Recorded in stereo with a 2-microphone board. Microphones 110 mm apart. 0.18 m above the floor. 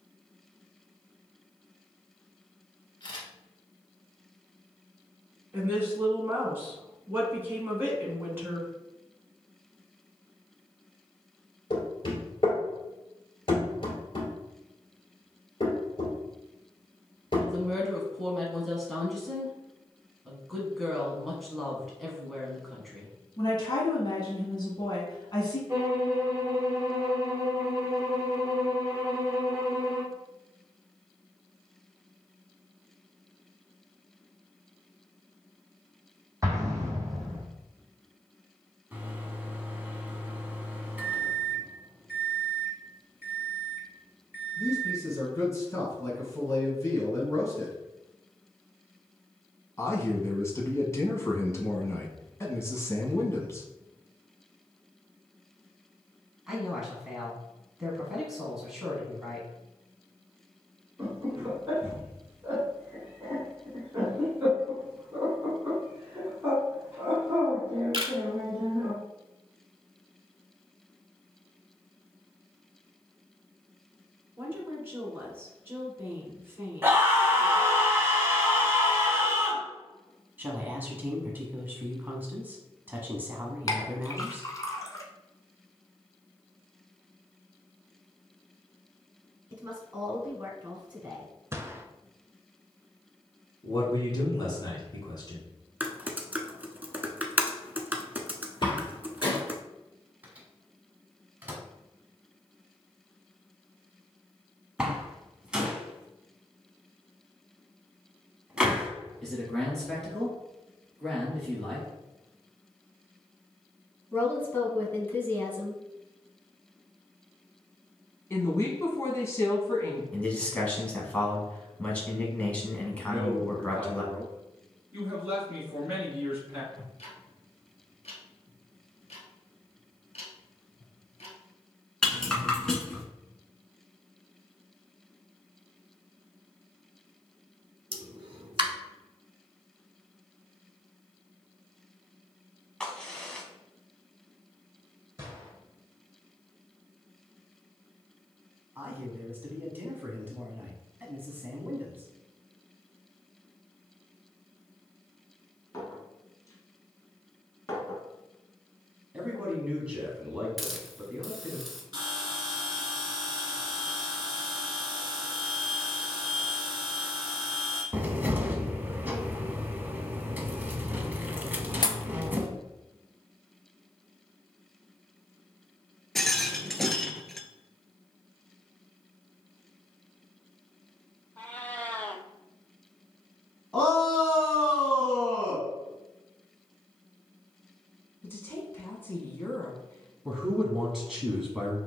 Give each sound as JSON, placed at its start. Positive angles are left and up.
{"t": 3.0, "sound": "a camera shutter", "side_deg": 45, "distance_m": 1.9}
{"t": 5.5, "sound": "a woman speaking", "side_deg": -20, "distance_m": 2.0}
{"t": 11.7, "sound": "knocking", "side_deg": 50, "distance_m": 2.0}
{"t": 17.4, "sound": "a woman speaking", "side_deg": 0, "distance_m": 1.2}
{"t": 23.4, "sound": "a woman speaking", "side_deg": 40, "distance_m": 1.3}
{"t": 25.7, "sound": "a violin", "side_deg": -25, "distance_m": 1.6}
{"t": 36.4, "sound": "an explosion", "side_deg": -30, "distance_m": 1.3}
{"t": 38.9, "sound": "a microwave", "side_deg": -15, "distance_m": 0.9}
{"t": 44.6, "sound": "a man speaking", "side_deg": 30, "distance_m": 2.0}
{"t": 49.8, "sound": "a man speaking", "side_deg": 25, "distance_m": 1.1}
{"t": 56.5, "sound": "a man speaking", "side_deg": -5, "distance_m": 1.1}
{"t": 61.0, "sound": "laughter", "side_deg": -20, "distance_m": 1.5}
{"t": 67.9, "sound": "a camera shutter", "side_deg": -50, "distance_m": 0.6}
{"t": 74.4, "sound": "a woman speaking", "side_deg": -20, "distance_m": 1.9}
{"t": 76.8, "sound": "a scream", "side_deg": -20, "distance_m": 1.6}
{"t": 80.4, "sound": "a woman speaking", "side_deg": -15, "distance_m": 1.0}
{"t": 83.7, "sound": "a clink", "side_deg": 35, "distance_m": 1.0}
{"t": 89.5, "sound": "a woman speaking", "side_deg": -15, "distance_m": 1.5}
{"t": 91.5, "sound": "a gunshot", "side_deg": -25, "distance_m": 0.6}
{"t": 93.6, "sound": "a man speaking", "side_deg": 40, "distance_m": 1.8}
{"t": 95.8, "sound": "typing on a keyboard", "side_deg": -15, "distance_m": 0.7}
{"t": 98.6, "sound": "a door slam", "side_deg": 45, "distance_m": 1.9}
{"t": 100.2, "sound": "a microwave", "side_deg": -20, "distance_m": 1.3}
{"t": 104.8, "sound": "a door slam", "side_deg": -10, "distance_m": 0.9}
{"t": 109.2, "sound": "a man speaking", "side_deg": 5, "distance_m": 2.5}
{"t": 114.1, "sound": "a woman speaking", "side_deg": 20, "distance_m": 1.2}
{"t": 118.3, "sound": "a woman speaking", "side_deg": 25, "distance_m": 1.4}
{"t": 120.1, "sound": "a man speaking", "side_deg": 15, "distance_m": 1.2}
{"t": 123.0, "sound": "a man speaking", "side_deg": -15, "distance_m": 1.4}
{"t": 126.7, "sound": "ticking", "side_deg": 70, "distance_m": 1.6}
{"t": 132.0, "sound": "a rattle", "side_deg": 5, "distance_m": 1.5}
{"t": 137.9, "sound": "a pop", "side_deg": -55, "distance_m": 0.8}
{"t": 142.8, "sound": "a crack", "side_deg": 10, "distance_m": 1.1}
{"t": 145.2, "sound": "a gunshot", "side_deg": -30, "distance_m": 2.0}
{"t": 148.8, "sound": "a man speaking", "side_deg": -20, "distance_m": 1.0}
{"t": 155.7, "sound": "a clink", "side_deg": 30, "distance_m": 1.1}
{"t": 159.1, "sound": "a man speaking", "side_deg": -10, "distance_m": 1.3}
{"t": 160.6, "sound": "a hiss", "side_deg": 0, "distance_m": 1.0}
{"t": 161.9, "sound": "a bell", "side_deg": -40, "distance_m": 2.0}
{"t": 167.9, "sound": "a cupboard door", "side_deg": -15, "distance_m": 0.6}
{"t": 171.8, "sound": "a pop", "side_deg": 45, "distance_m": 0.6}
{"t": 176.2, "sound": "a rattle", "side_deg": 5, "distance_m": 0.5}
{"t": 181.4, "sound": "a cat meowing", "side_deg": 15, "distance_m": 0.6}
{"t": 183.7, "sound": "a shout", "side_deg": 10, "distance_m": 1.7}
{"t": 188.2, "sound": "a woman speaking", "side_deg": 20, "distance_m": 1.4}
{"t": 190.2, "sound": "a man speaking", "side_deg": -5, "distance_m": 1.0}